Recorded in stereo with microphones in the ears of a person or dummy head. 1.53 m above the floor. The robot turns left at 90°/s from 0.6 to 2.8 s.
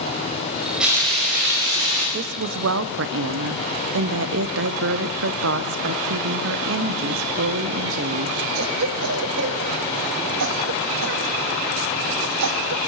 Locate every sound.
0.8 s frying: 5° right, 7.5 m; by 2.0 s 115° right, 7.5 m
2.1 s a woman speaking: 50° right, 0.7 m; by 8.5 s 110° right, 0.7 m
8.6 s a cough: 65° right (ahead or behind), 0.7 m